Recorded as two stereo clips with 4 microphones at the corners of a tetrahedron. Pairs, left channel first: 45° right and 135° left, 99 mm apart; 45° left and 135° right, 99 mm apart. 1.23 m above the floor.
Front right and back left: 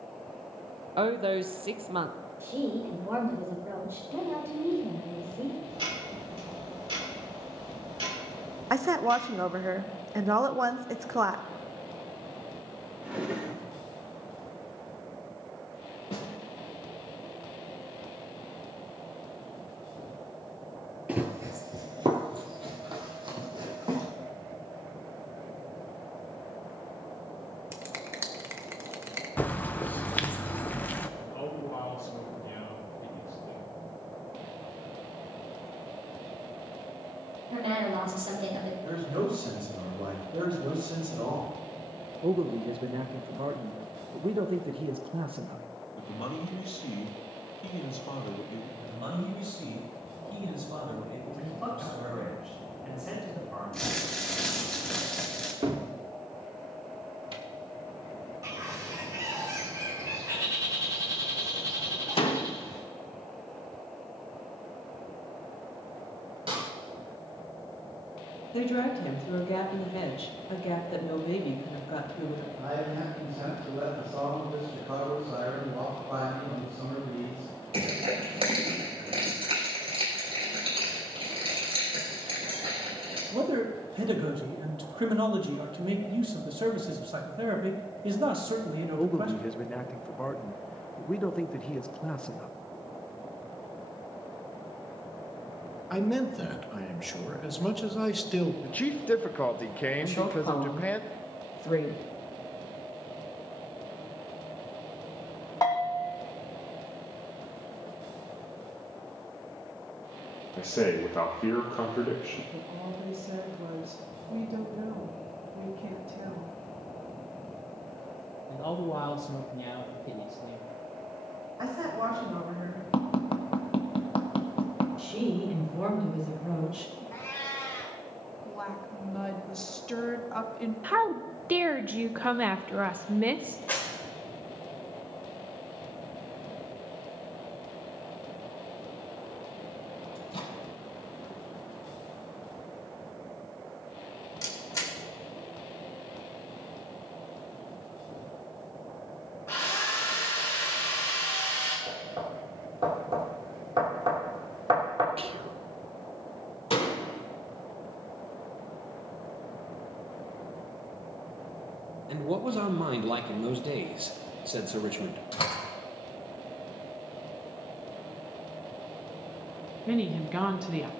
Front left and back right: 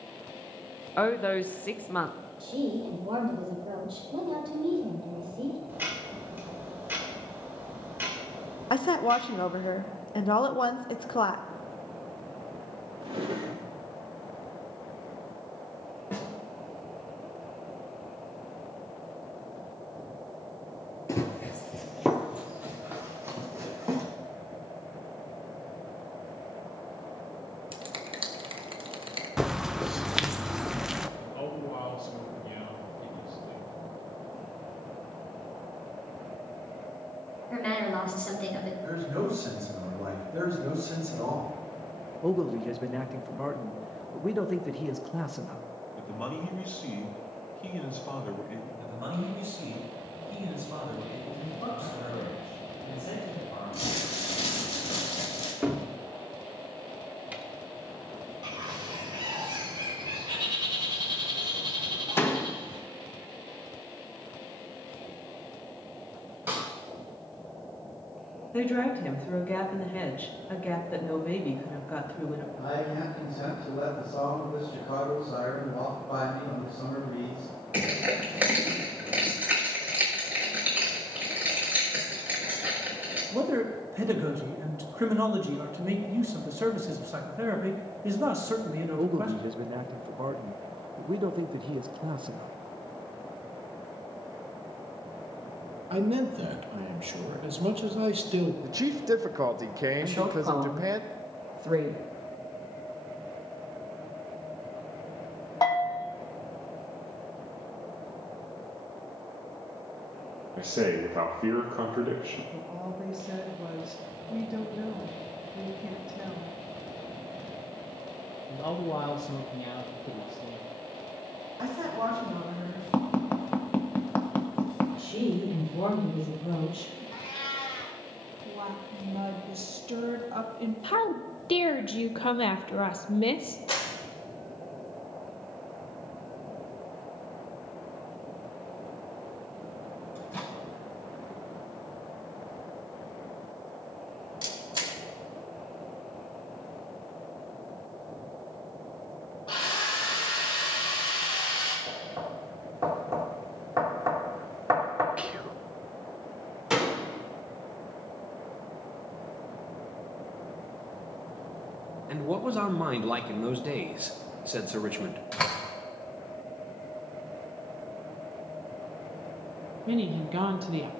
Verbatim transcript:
Oh, those six months. She, informed of his approach, went out to meet him in his seat. I sat watching over her, and all at once it's collapsed. Her manner lost something of it. There's no sense in our life. There's no sense at all. Ogilvy has been acting for Barton, but we don't think that he is class enough. With the money he received, he and his father were able to... The money he received, he and his father were able to reflux on her marriage and sent to the farm. They dragged him through a gap in the hedge, a gap that no baby could have got through with. I am not content to let the song of this Chicago siren walk by me on the summer breeze. Whether pedagogy and criminology are to make use of the services of psychotherapy is thus certainly an open question. Ogilvy has been acting for Barton, but we don't think that he is class enough. I meant that, I am sure, as much as I still... The chief difficulty came because of Japan... Three. I say, without fear of contradiction. All they said was, we don't know, we can't tell. And all the while smoking out hideously. I sat watching over her. She, informed of his approach. Black mud was stirred up in... How dared you come after us, miss? And what was our mind like in those days? Said Sir Richmond. Many had gone to the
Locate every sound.
1.0 s a woman speaking: 120° left, 0.6 m
2.4 s a woman speaking: 160° right, 4.5 m
5.7 s ticking: 160° left, 2.5 m
8.7 s a woman speaking: 80° left, 0.6 m
13.0 s a drawer: 150° right, 2.5 m
16.1 s a snare drum: 20° right, 2.5 m
21.1 s running footsteps: 70° left, 1.5 m; by 24.0 s 170° left, 4 m
27.7 s a finger snap: 160° right, 1.0 m
29.4 s a bird: 60° right, 0.5 m
31.2 s a man speaking: 10° left, 3.5 m
37.5 s a woman speaking: 125° left, 4 m
38.8 s a man speaking: 165° left, 6 m
42.2 s a man speaking: 135° left, 1.0 m
46.0 s a man speaking: 30° right, 1.9 m
48.8 s a man speaking: 160° left, 6.5 m
51.4 s a man speaking: 55° left, 4.5 m
53.7 s crumpling: 40° left, 2.5 m
55.6 s a cupboard door: 155° left, 1.2 m
58.4 s a bird: 170° right, 4 m
62.2 s a door slam: 20° right, 1.1 m
66.5 s a snare drum: 155° left, 6 m
68.5 s a woman speaking: 25° right, 2.0 m
72.6 s a man speaking: 75° left, 6.5 m
77.7 s crushing: 150° left, 6 m
83.3 s a man speaking: 165° left, 1.9 m
89.0 s a man speaking: 120° right, 0.7 m
95.9 s a man speaking: 135° right, 1.3 m
98.6 s a man speaking: 110° right, 0.7 m
100.0 s a woman speaking: 90° right, 1.9 m
105.6 s a bell: 5° left, 1.6 m
110.6 s a man speaking: 110° right, 1.3 m
112.5 s a woman speaking: 145° left, 1.3 m
118.5 s a man speaking: 5° left, 0.9 m
121.6 s a woman speaking: straight behind, 6 m
122.9 s tapping: 20° right, 0.9 m
125.0 s a woman speaking: 55° left, 4.5 m
127.1 s a cat meowing: 20° left, 1.9 m
128.4 s a woman speaking: 125° right, 1.5 m
130.8 s a woman speaking: 65° left, 0.7 m
133.7 s a clap: 30° left, 4.5 m
140.2 s a microwave: 25° right, 4 m
144.4 s a camera shutter: 100° right, 2.0 m
149.5 s a drill: 20° left, 4.5 m
151.9 s knocking: 170° left, 2.5 m
155.2 s whispering: 150° left, 0.6 m
156.7 s a door slam: 50° right, 3 m
162.1 s a man speaking: 150° left, 1.0 m
165.3 s a door slam: 35° right, 4 m
169.9 s a woman speaking: 145° right, 0.8 m